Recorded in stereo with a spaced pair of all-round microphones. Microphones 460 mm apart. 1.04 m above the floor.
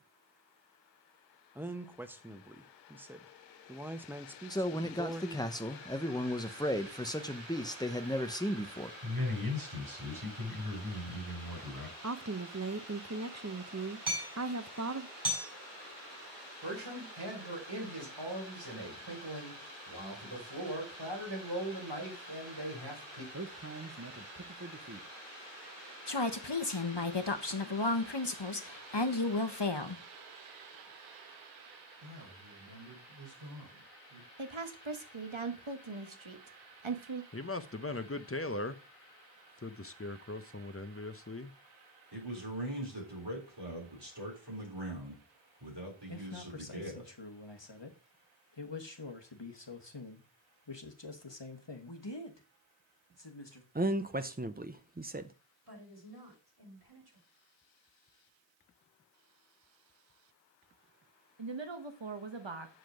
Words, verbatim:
Unquestionably, he said. The wise man speaks. So when it got to the castle, everyone was afraid, for such a beast they had never seen before. In many instances, he can intervene even more direct. Often of late, in connection with you, I have thought of... Bertram had her in his arms in a twinkling, while to the floor clattered and rolled a knife and a half-pick. Both times met a pitiful defeat. Try to please him by the adoption of wrong principles, and you will fail. They passed briskly down Pulteney Street, and through... He must have been a good tailor, said the Scarecrow somewhat enviously. It was arranged that the Red Cloud would start from the ground without the if use of the gad. It's not precisely true when I said it. It was sure to be so soon, which is just the same thing. We did, said Mister Unquestionably, he said. But it is not impenetrable. In the middle of the floor was a box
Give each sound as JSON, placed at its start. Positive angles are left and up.
{"t": 1.6, "sound": "a man speaking", "side_deg": -5, "distance_m": 0.9}
{"t": 4.5, "sound": "a man speaking", "side_deg": 10, "distance_m": 0.8}
{"t": 9.0, "sound": "a man speaking", "side_deg": -50, "distance_m": 6.5}
{"t": 12.0, "sound": "a woman speaking", "side_deg": -35, "distance_m": 0.7}
{"t": 14.1, "sound": "hammering", "side_deg": -45, "distance_m": 5.5}
{"t": 16.6, "sound": "a man speaking", "side_deg": -70, "distance_m": 4.0}
{"t": 23.3, "sound": "a man speaking", "side_deg": -35, "distance_m": 0.9}
{"t": 26.1, "sound": "a woman speaking", "side_deg": 60, "distance_m": 1.0}
{"t": 32.0, "sound": "a man speaking", "side_deg": -55, "distance_m": 5.0}
{"t": 34.4, "sound": "a woman speaking", "side_deg": -85, "distance_m": 1.1}
{"t": 37.3, "sound": "a man speaking", "side_deg": 30, "distance_m": 0.6}
{"t": 42.1, "sound": "a man speaking", "side_deg": -60, "distance_m": 4.0}
{"t": 46.1, "sound": "a man speaking", "side_deg": 65, "distance_m": 1.2}
{"t": 51.9, "sound": "a woman speaking", "side_deg": 65, "distance_m": 1.5}
{"t": 53.8, "sound": "a man speaking", "side_deg": -20, "distance_m": 0.6}
{"t": 55.6, "sound": "a woman speaking", "side_deg": -55, "distance_m": 6.0}
{"t": 61.4, "sound": "a woman speaking", "side_deg": -70, "distance_m": 0.9}